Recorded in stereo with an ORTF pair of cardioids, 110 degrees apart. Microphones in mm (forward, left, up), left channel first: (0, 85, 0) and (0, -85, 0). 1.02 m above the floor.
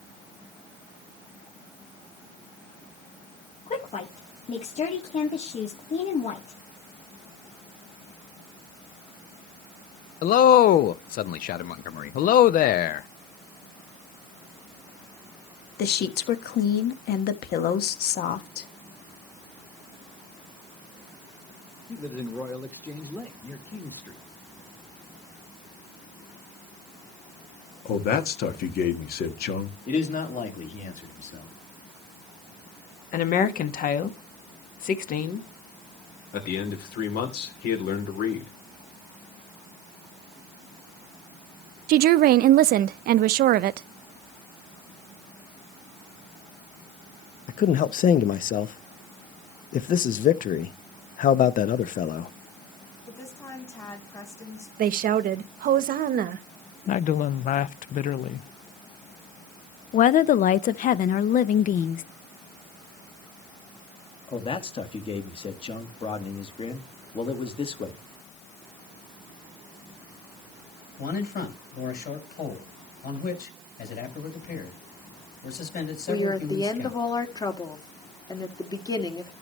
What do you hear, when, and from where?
3.7 s a woman speaking: 45° left, 1.8 m
10.2 s a man speaking: 60° left, 0.7 m
15.8 s a woman speaking: 70° left, 1.4 m
21.9 s a man speaking: 10° left, 1.4 m
27.9 s a man speaking: 65° left, 1.5 m
29.9 s a man speaking: 50° left, 3 m
33.1 s a woman speaking: 55° left, 1.4 m
36.3 s a man speaking: 70° left, 3 m
41.9 s a woman speaking: 65° right, 0.5 m
47.5 s a man speaking: 50° left, 0.8 m
53.1 s a woman speaking: 15° left, 3 m
54.8 s a woman speaking: 60° right, 0.9 m
56.9 s a woman speaking: 50° left, 0.6 m
59.9 s a woman speaking: 50° left, 0.6 m
64.3 s a man speaking: 30° left, 1.6 m
71.0 s a man speaking: 65° left, 4 m
76.1 s a woman speaking: 20° left, 1.7 m